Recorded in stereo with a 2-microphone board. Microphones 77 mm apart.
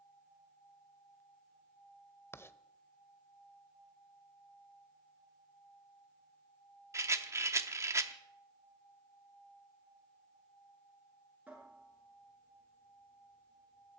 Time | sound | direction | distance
2.3 | writing | 35° left (ahead or behind) | 0.6 m
6.9 | a rattle | 40° right (ahead or behind) | 0.9 m
11.5 | a cupboard door | 20° right (ahead or behind) | 9 m